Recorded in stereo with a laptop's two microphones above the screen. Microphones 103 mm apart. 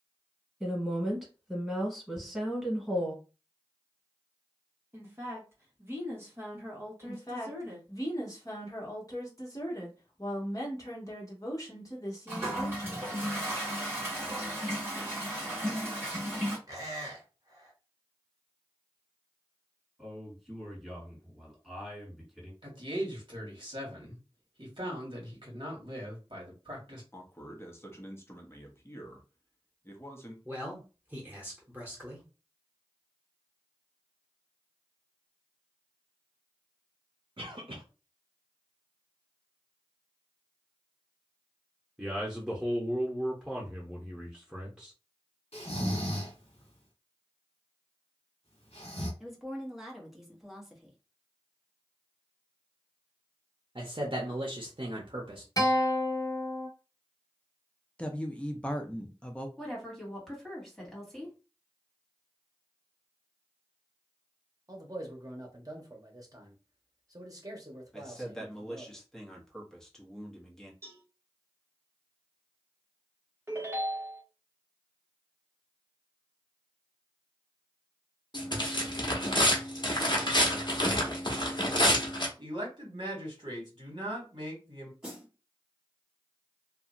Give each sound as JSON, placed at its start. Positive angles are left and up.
{"t": 0.6, "sound": "a woman speaking", "side_deg": 0, "distance_m": 1.1}
{"t": 2.1, "sound": "ticking", "side_deg": 0, "distance_m": 1.4}
{"t": 4.9, "sound": "a woman speaking", "side_deg": -25, "distance_m": 1.5}
{"t": 7.0, "sound": "a woman speaking", "side_deg": 30, "distance_m": 1.2}
{"t": 12.3, "sound": "a toilet flushing", "side_deg": -25, "distance_m": 1.9}
{"t": 16.7, "sound": "a squeak", "side_deg": -35, "distance_m": 1.8}
{"t": 20.0, "sound": "a man speaking", "side_deg": 0, "distance_m": 2.5}
{"t": 22.6, "sound": "a man speaking", "side_deg": -50, "distance_m": 1.6}
{"t": 27.1, "sound": "a man speaking", "side_deg": 25, "distance_m": 0.9}
{"t": 30.4, "sound": "a man speaking", "side_deg": -15, "distance_m": 0.6}
{"t": 37.4, "sound": "a cough", "side_deg": -55, "distance_m": 0.7}
{"t": 42.0, "sound": "a man speaking", "side_deg": -5, "distance_m": 0.6}
{"t": 45.5, "sound": "snoring", "side_deg": 75, "distance_m": 1.4}
{"t": 49.2, "sound": "a woman speaking", "side_deg": -5, "distance_m": 1.2}
{"t": 53.8, "sound": "a man speaking", "side_deg": -50, "distance_m": 0.7}
{"t": 55.6, "sound": "a guitar", "side_deg": 35, "distance_m": 0.9}
{"t": 58.0, "sound": "a woman speaking", "side_deg": 10, "distance_m": 0.5}
{"t": 59.6, "sound": "a woman speaking", "side_deg": 0, "distance_m": 2.0}
{"t": 64.7, "sound": "a man speaking", "side_deg": -35, "distance_m": 0.7}
{"t": 67.9, "sound": "a man speaking", "side_deg": 5, "distance_m": 1.1}
{"t": 70.8, "sound": "a cowbell", "side_deg": -25, "distance_m": 1.7}
{"t": 73.5, "sound": "a ringtone", "side_deg": -25, "distance_m": 1.0}
{"t": 78.3, "sound": "tearing paper", "side_deg": 45, "distance_m": 1.0}
{"t": 82.4, "sound": "a man speaking", "side_deg": -50, "distance_m": 1.7}
{"t": 85.0, "sound": "a snare drum", "side_deg": -5, "distance_m": 1.8}